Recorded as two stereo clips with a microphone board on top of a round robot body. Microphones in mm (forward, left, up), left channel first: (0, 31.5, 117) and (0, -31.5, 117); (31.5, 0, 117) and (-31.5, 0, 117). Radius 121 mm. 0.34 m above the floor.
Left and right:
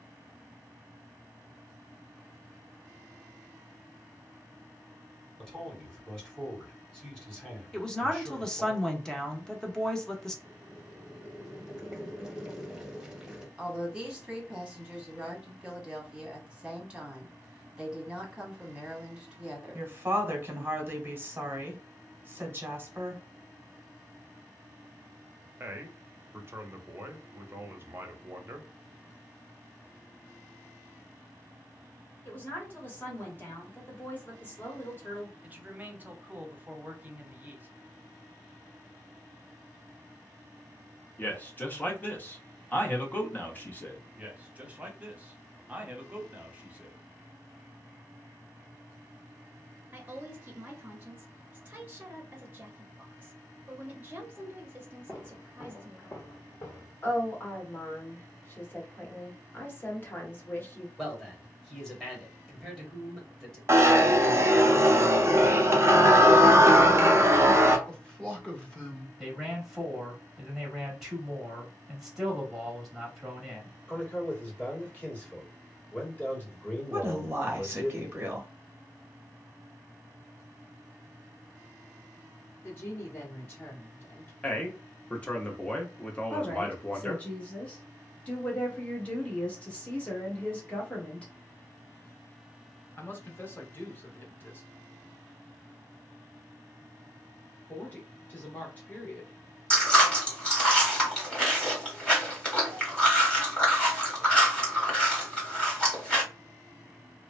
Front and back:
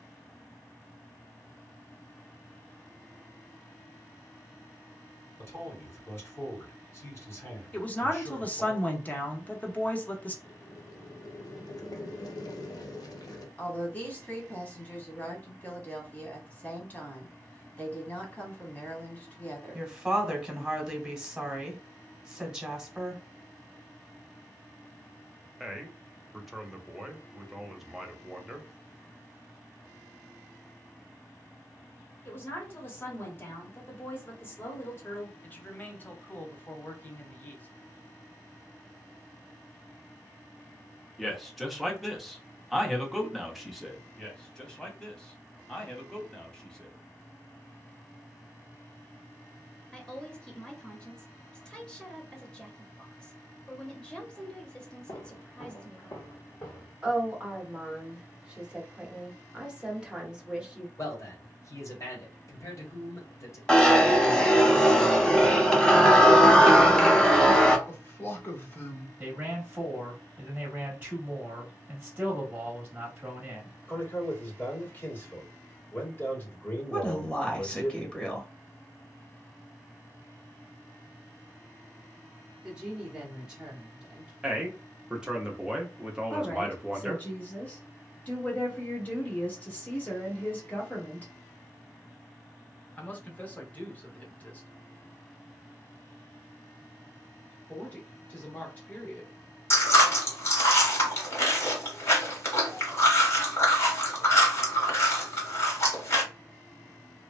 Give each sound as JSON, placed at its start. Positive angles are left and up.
{"t": 5.4, "sound": "a man speaking", "azimuth_deg": 20, "distance_m": 2.0}
{"t": 7.7, "sound": "a woman speaking", "azimuth_deg": 25, "distance_m": 0.9}
{"t": 10.4, "sound": "boiling", "azimuth_deg": -10, "distance_m": 0.6}
{"t": 13.6, "sound": "a woman speaking", "azimuth_deg": -30, "distance_m": 1.5}
{"t": 19.7, "sound": "a woman speaking", "azimuth_deg": -110, "distance_m": 1.3}
{"t": 25.6, "sound": "a man speaking", "azimuth_deg": -95, "distance_m": 1.0}
{"t": 32.2, "sound": "a woman speaking", "azimuth_deg": 45, "distance_m": 1.7}
{"t": 35.4, "sound": "a man speaking", "azimuth_deg": -40, "distance_m": 1.0}
{"t": 41.2, "sound": "a man speaking", "azimuth_deg": 90, "distance_m": 1.0}
{"t": 44.2, "sound": "a man speaking", "azimuth_deg": -60, "distance_m": 1.3}
{"t": 49.9, "sound": "a woman speaking", "azimuth_deg": -70, "distance_m": 1.0}
{"t": 55.1, "sound": "footsteps", "azimuth_deg": 15, "distance_m": 1.0}
{"t": 57.0, "sound": "a woman speaking", "azimuth_deg": 115, "distance_m": 1.3}
{"t": 61.0, "sound": "a man speaking", "azimuth_deg": 15, "distance_m": 1.7}
{"t": 63.7, "sound": "a zipper", "azimuth_deg": -75, "distance_m": 1.0}
{"t": 67.9, "sound": "a man speaking", "azimuth_deg": 25, "distance_m": 1.6}
{"t": 69.2, "sound": "a man speaking", "azimuth_deg": 180, "distance_m": 1.5}
{"t": 73.9, "sound": "a man speaking", "azimuth_deg": 40, "distance_m": 1.7}
{"t": 76.9, "sound": "a woman speaking", "azimuth_deg": -70, "distance_m": 1.1}
{"t": 82.6, "sound": "a woman speaking", "azimuth_deg": 110, "distance_m": 1.2}
{"t": 84.4, "sound": "a man speaking", "azimuth_deg": 125, "distance_m": 0.9}
{"t": 86.3, "sound": "a woman speaking", "azimuth_deg": 40, "distance_m": 1.3}
{"t": 93.0, "sound": "a man speaking", "azimuth_deg": 55, "distance_m": 1.0}
{"t": 97.7, "sound": "a woman speaking", "azimuth_deg": 45, "distance_m": 1.0}
{"t": 99.7, "sound": "chewing", "azimuth_deg": 25, "distance_m": 1.8}